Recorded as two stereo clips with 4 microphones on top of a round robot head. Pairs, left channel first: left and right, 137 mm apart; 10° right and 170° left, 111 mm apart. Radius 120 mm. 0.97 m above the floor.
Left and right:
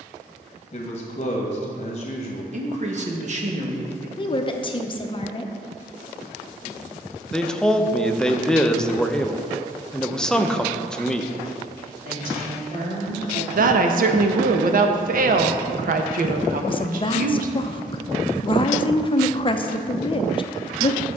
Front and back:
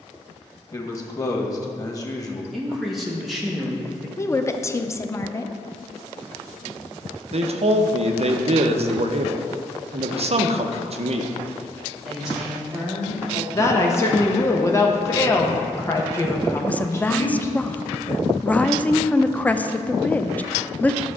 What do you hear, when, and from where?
0.7 s a man speaking: 50° left, 1.6 m
2.5 s a man speaking: 100° right, 1.5 m
4.2 s a woman speaking: 50° left, 0.8 m
7.3 s a man speaking: 175° left, 0.7 m
12.0 s a woman speaking: 100° right, 2.5 m
13.5 s a woman speaking: 75° right, 0.8 m
16.6 s a woman speaking: 60° left, 0.6 m